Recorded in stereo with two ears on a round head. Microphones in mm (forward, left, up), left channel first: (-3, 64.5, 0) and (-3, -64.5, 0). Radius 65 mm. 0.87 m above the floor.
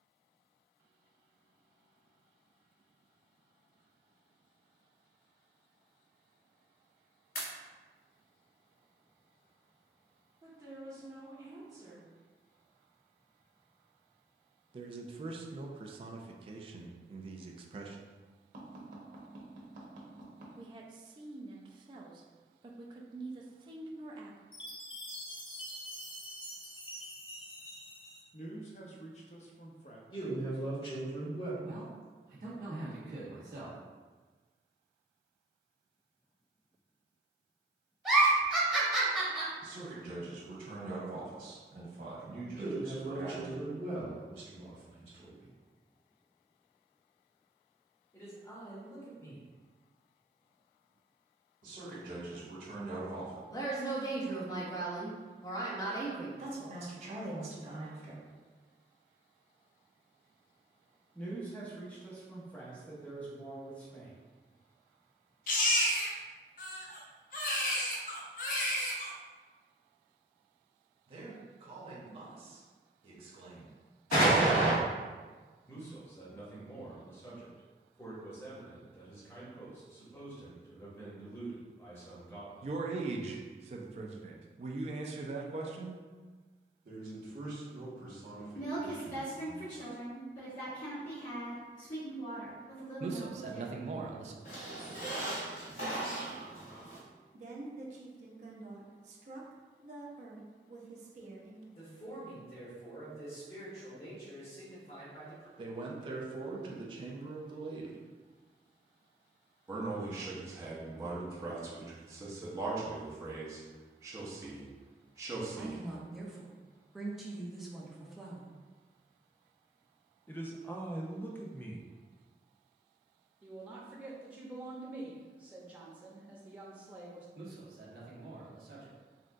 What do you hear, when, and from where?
7.3 s a pop: 70° left (ahead or behind), 1.9 m
10.4 s a woman speaking: 25° right (ahead or behind), 1.2 m
14.7 s a man speaking: 40° right (ahead or behind), 0.5 m
18.5 s tapping: 60° right (ahead or behind), 1.0 m
20.6 s a woman speaking: 30° right (ahead or behind), 0.6 m
24.5 s a chime: 35° left (ahead or behind), 0.8 m
28.3 s a man speaking: 50° left (ahead or behind), 0.7 m
30.1 s a man speaking: 35° left (ahead or behind), 1.7 m
31.6 s a man speaking: 60° right (ahead or behind), 1.3 m
38.0 s a giggle: 5° right (ahead or behind), 0.9 m
39.6 s a man speaking: 65° right (ahead or behind), 1.7 m
42.5 s a man speaking: 45° right (ahead or behind), 1.5 m
48.1 s a man speaking: 20° left (ahead or behind), 1.3 m
51.6 s a man speaking: 70° right (ahead or behind), 2.0 m
53.5 s a woman speaking: 25° left (ahead or behind), 0.9 m
56.4 s a woman speaking: 50° right (ahead or behind), 1.5 m
61.1 s a man speaking: 10° left (ahead or behind), 1.0 m
65.5 s a baby crying: 60° left (ahead or behind), 0.6 m
71.1 s a man speaking: 40° right (ahead or behind), 1.2 m
74.1 s an explosion: 60° left (ahead or behind), 1.7 m
75.7 s a man speaking: 15° left (ahead or behind), 1.5 m
82.6 s a man speaking: 45° right (ahead or behind), 0.6 m
86.8 s a man speaking: 65° right (ahead or behind), 1.5 m
88.5 s a woman speaking: 55° left (ahead or behind), 1.8 m
93.0 s a man speaking: 50° right (ahead or behind), 0.5 m
94.5 s a squeak: 60° left (ahead or behind), 1.6 m
97.3 s a woman speaking: 55° right (ahead or behind), 0.9 m
101.8 s a man speaking: 40° left (ahead or behind), 1.8 m
105.6 s a man speaking: 35° right (ahead or behind), 0.6 m
109.7 s a man speaking: 20° right (ahead or behind), 0.9 m
115.6 s a woman speaking: centre (ahead or behind), 0.7 m
120.3 s a man speaking: 15° left (ahead or behind), 0.5 m
123.4 s a woman speaking: 10° right (ahead or behind), 0.9 m
127.3 s a man speaking: 75° right (ahead or behind), 1.4 m